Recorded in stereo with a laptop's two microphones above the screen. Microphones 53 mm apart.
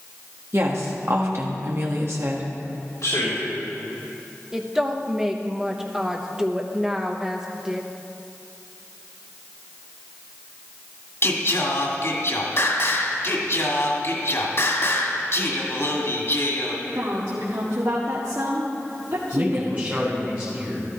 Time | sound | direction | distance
0.5 | a woman speaking | 50° right (ahead or behind) | 1.7 m
3.0 | a man speaking | 80° left | 3.5 m
4.5 | a woman speaking | 5° right (ahead or behind) | 0.8 m
11.2 | singing | 55° left (ahead or behind) | 2.0 m
16.9 | a woman speaking | 75° right (ahead or behind) | 1.7 m
19.3 | a man speaking | 30° right (ahead or behind) | 4.5 m